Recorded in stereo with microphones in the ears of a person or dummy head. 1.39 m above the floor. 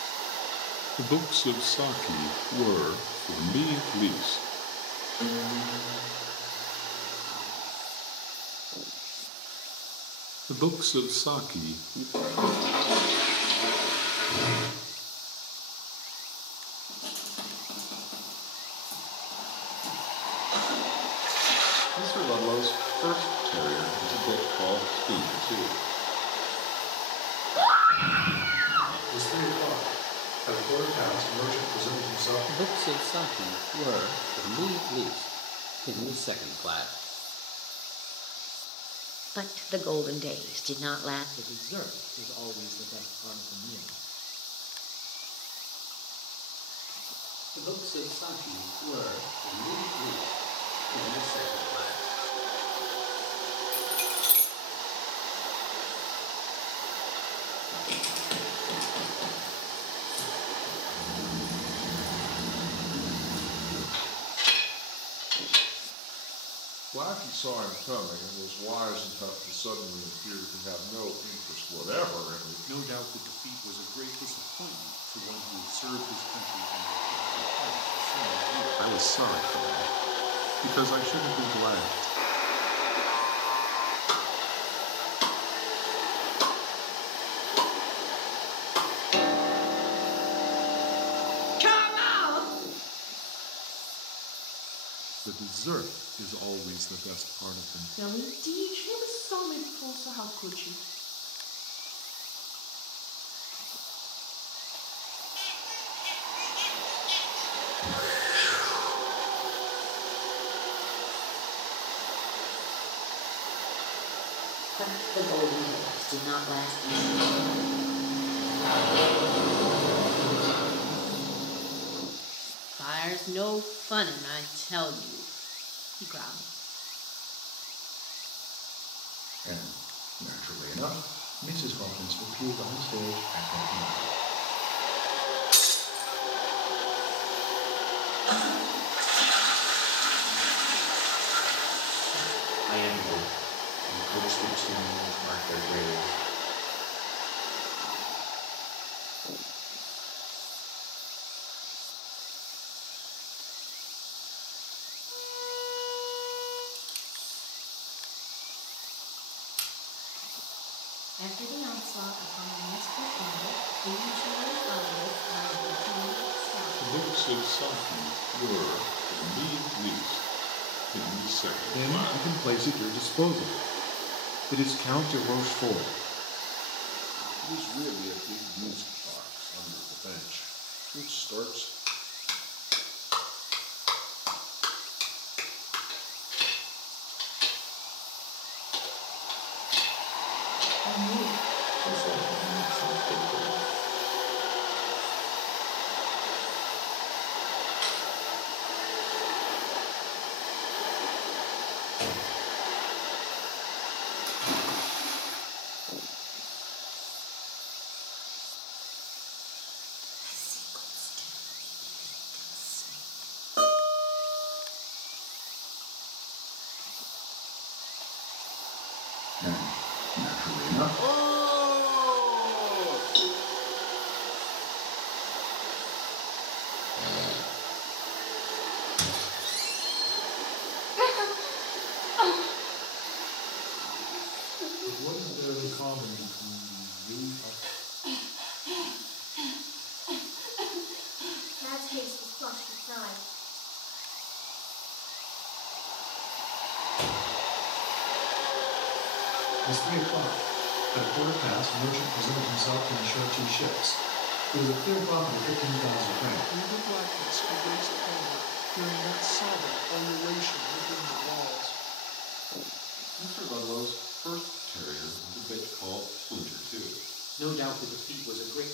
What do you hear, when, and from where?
1.0 s a man speaking: 70° left (ahead or behind), 0.5 m
5.2 s a guitar: 15° left (ahead or behind), 1.7 m
10.5 s a man speaking: 65° right (ahead or behind), 0.5 m
12.1 s a toilet flushing: 25° left (ahead or behind), 1.7 m
16.9 s writing: 65° left (ahead or behind), 2.5 m
20.5 s a toilet flushing: 55° right (ahead or behind), 0.9 m
22.0 s a man speaking: 20° left (ahead or behind), 1.5 m
27.6 s a scream: 10° right (ahead or behind), 0.8 m
29.1 s a man speaking: 60° left (ahead or behind), 3.5 m
32.5 s a man speaking: 30° right (ahead or behind), 0.7 m
39.4 s a woman speaking: 5° left (ahead or behind), 0.5 m
41.4 s a man speaking: 30° left (ahead or behind), 1.4 m
47.5 s a man speaking: 75° left (ahead or behind), 3.5 m
53.7 s keys jangling: 35° left (ahead or behind), 1.2 m
57.7 s writing: 35° left (ahead or behind), 2.0 m
60.9 s a crack: 25° right (ahead or behind), 1.5 m
63.9 s a dropped coin: 65° left (ahead or behind), 3.5 m
66.9 s a man speaking: 30° right (ahead or behind), 0.7 m
72.7 s a man speaking: 55° right (ahead or behind), 0.8 m
78.8 s a man speaking: 80° right, 0.7 m
82.2 s a buzzer: 20° left (ahead or behind), 0.7 m
84.1 s a pop: 65° left (ahead or behind), 2 m
89.1 s a piano: 55° left (ahead or behind), 1.6 m
91.6 s a shout: 55° left (ahead or behind), 0.9 m
95.2 s a man speaking: 80° right, 0.6 m
98.0 s a woman speaking: 75° left (ahead or behind), 1.0 m
105.3 s a squeak: 60° left (ahead or behind), 2.5 m
107.8 s a whoosh: 20° right (ahead or behind), 0.6 m
114.8 s a woman speaking: 25° left (ahead or behind), 1.7 m
116.8 s a sliding door: 40° left (ahead or behind), 2 m
122.8 s a woman speaking: 10° left (ahead or behind), 1.2 m
129.4 s a man speaking: 30° right (ahead or behind), 1.6 m
135.5 s breaking glass: 70° left (ahead or behind), 4 m
138.3 s a toilet flushing: 60° right (ahead or behind), 0.8 m
142.7 s a man speaking: 85° left, 3.5 m
155.1 s a violin: 65° left (ahead or behind), 1.5 m
156.8 s tape being pulled: 45° right (ahead or behind), 1.2 m
161.2 s a woman speaking: 70° left (ahead or behind), 2.5 m
166.8 s a man speaking: 45° left (ahead or behind), 1.5 m
171.7 s a man speaking: 25° left (ahead or behind), 0.9 m
177.4 s a man speaking: 35° right (ahead or behind), 0.9 m
181.9 s a clap: 75° left (ahead or behind), 2.5 m
185.9 s a dropped coin: 65° left (ahead or behind), 3 m
190.8 s a woman speaking: 35° left (ahead or behind), 2 m
197.8 s a camera shutter: 25° left (ahead or behind), 1.6 m
202.0 s a door slam: 75° left (ahead or behind), 3 m
204.3 s a splash: 50° right (ahead or behind), 1.4 m
210.2 s whispering: 65° right (ahead or behind), 1.1 m
213.6 s a guitar: 25° right (ahead or behind), 1.6 m
219.4 s a man speaking: 50° right (ahead or behind), 1.6 m
221.0 s a shout: 55° left (ahead or behind), 1.0 m
223.2 s a cowbell: 35° left (ahead or behind), 1.9 m
227.0 s a squeak: 75° left (ahead or behind), 3 m
229.0 s a squeak: 60° right (ahead or behind), 1.3 m
231.0 s a gasp: 5° left (ahead or behind), 1.2 m
234.9 s a man speaking: 75° left (ahead or behind), 1.5 m
237.6 s breathing: 25° right (ahead or behind), 2 m
241.6 s a woman speaking: 55° left (ahead or behind), 2.5 m
247.0 s a door slam: 60° left (ahead or behind), 3.5 m
249.7 s a man speaking: 60° left (ahead or behind), 3 m
256.5 s a woman speaking: 80° left, 1.0 m
263.2 s a man speaking: 10° right (ahead or behind), 1.9 m
267.4 s a man speaking: 65° left (ahead or behind), 2.5 m